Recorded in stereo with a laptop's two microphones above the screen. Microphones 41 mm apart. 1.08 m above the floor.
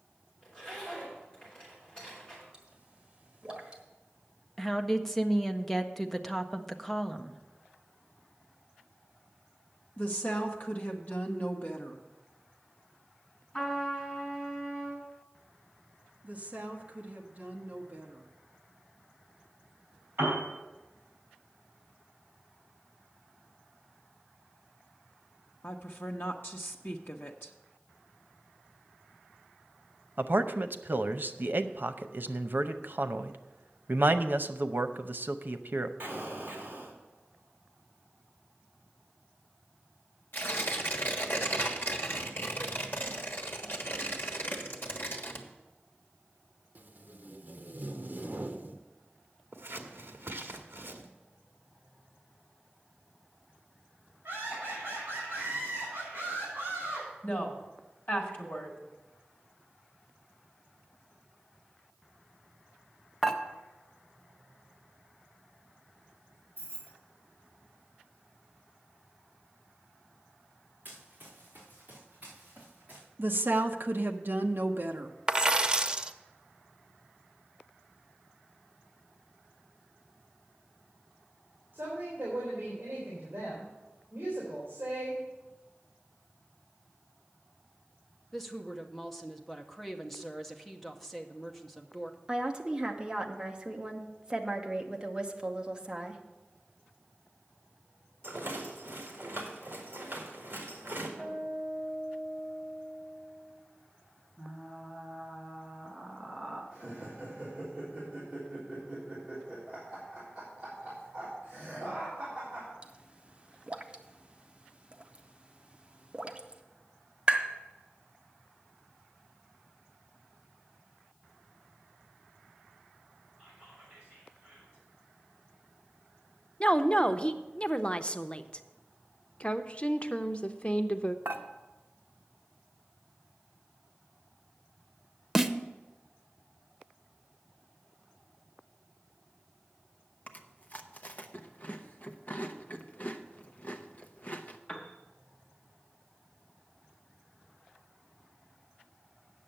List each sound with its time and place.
0.4 s a zipper: 20° left (ahead or behind), 5 m
2.5 s a pop: 25° right (ahead or behind), 1.4 m
4.6 s a woman speaking: 5° left (ahead or behind), 0.5 m
10.0 s a woman speaking: 40° left (ahead or behind), 1.1 m
13.5 s a trumpet: 30° left (ahead or behind), 5 m
16.2 s a woman speaking: 35° right (ahead or behind), 1.2 m
20.2 s a piano: 60° right (ahead or behind), 4 m
25.6 s a woman speaking: 65° left (ahead or behind), 0.7 m
30.2 s a man speaking: 55° right (ahead or behind), 0.7 m
36.0 s an explosion: 55° right (ahead or behind), 2 m
40.3 s tearing paper: 55° left (ahead or behind), 1.3 m
46.8 s tape being pulled: 50° right (ahead or behind), 0.7 m
49.5 s scissors: 70° right (ahead or behind), 1.1 m
54.2 s laughter: 40° right (ahead or behind), 5.5 m
57.2 s a woman speaking: 55° left (ahead or behind), 2.0 m
63.2 s dishes clattering: 10° left (ahead or behind), 0.6 m
66.6 s keys jangling: 55° right (ahead or behind), 4 m
70.8 s running footsteps: 45° right (ahead or behind), 3.5 m; by 73.0 s 30° right (ahead or behind), 4.5 m
73.2 s a woman speaking: 55° right (ahead or behind), 0.6 m
75.3 s a dropped coin: 20° right (ahead or behind), 0.6 m
81.7 s a woman speaking: 55° right (ahead or behind), 3 m
88.3 s a woman speaking: 5° left (ahead or behind), 0.7 m
92.3 s a woman speaking: 20° right (ahead or behind), 0.9 m
98.2 s a rattle: 60° right (ahead or behind), 1.9 m
101.2 s a guitar: 20° left (ahead or behind), 3.5 m
104.4 s frying: 5° right (ahead or behind), 1.7 m
106.7 s laughter: 15° right (ahead or behind), 3.5 m
112.8 s a pop: 30° right (ahead or behind), 0.6 m
117.3 s tapping: 25° right (ahead or behind), 1.0 m
123.4 s whispering: 20° right (ahead or behind), 6 m
126.6 s a woman speaking: 25° left (ahead or behind), 0.6 m
129.4 s a woman speaking: 30° left (ahead or behind), 0.6 m
131.2 s dishes clattering: 75° right (ahead or behind), 0.8 m
135.3 s a snare drum: 10° right (ahead or behind), 0.7 m
140.3 s chewing: 40° left (ahead or behind), 0.6 m
144.7 s a piano: 20° left (ahead or behind), 0.8 m